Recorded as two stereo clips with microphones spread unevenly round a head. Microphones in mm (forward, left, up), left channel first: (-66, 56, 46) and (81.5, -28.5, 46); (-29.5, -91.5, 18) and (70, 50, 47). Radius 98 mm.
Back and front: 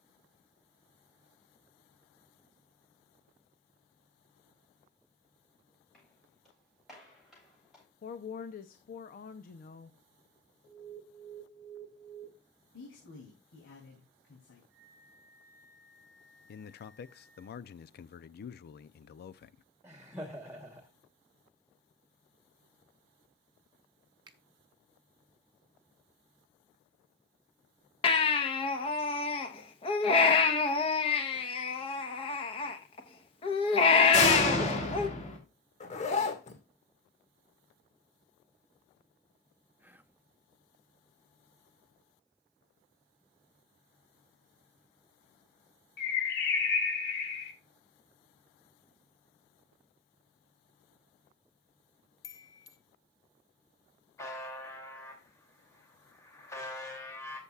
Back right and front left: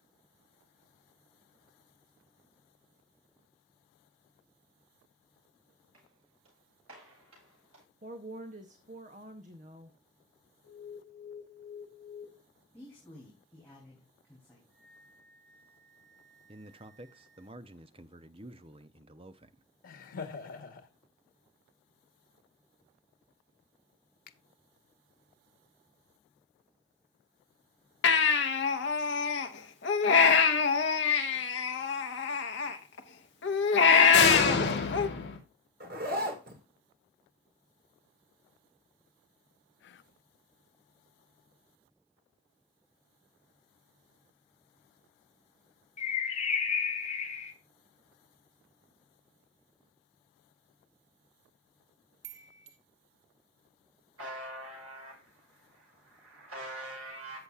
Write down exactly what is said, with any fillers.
Forewarned is forearmed, you know. Beastly, he added, concise. In the tropics, the margin is converted usually into loafing.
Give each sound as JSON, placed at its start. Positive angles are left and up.
{"t": 5.9, "sound": "footsteps", "azimuth_deg": 65, "distance_m": 9.5}
{"t": 8.0, "sound": "a woman speaking", "azimuth_deg": 110, "distance_m": 0.7}
{"t": 10.6, "sound": "an alarm", "azimuth_deg": -145, "distance_m": 4.5}
{"t": 12.7, "sound": "a man speaking", "azimuth_deg": 155, "distance_m": 3.0}
{"t": 14.7, "sound": "a flute", "azimuth_deg": 45, "distance_m": 5.5}
{"t": 16.5, "sound": "a man speaking", "azimuth_deg": 120, "distance_m": 0.5}
{"t": 19.8, "sound": "laughter", "azimuth_deg": -110, "distance_m": 1.2}
{"t": 24.3, "sound": "a finger snap", "azimuth_deg": -95, "distance_m": 0.8}
{"t": 28.0, "sound": "a baby crying", "azimuth_deg": -150, "distance_m": 0.9}
{"t": 34.1, "sound": "a door slam", "azimuth_deg": -155, "distance_m": 3.0}
{"t": 35.8, "sound": "a zipper", "azimuth_deg": 100, "distance_m": 1.8}
{"t": 39.8, "sound": "whispering", "azimuth_deg": -110, "distance_m": 0.6}
{"t": 46.0, "sound": "a bird", "azimuth_deg": 180, "distance_m": 1.6}
{"t": 52.2, "sound": "a chime", "azimuth_deg": 80, "distance_m": 0.9}
{"t": 54.2, "sound": "a buzzer", "azimuth_deg": 75, "distance_m": 2.5}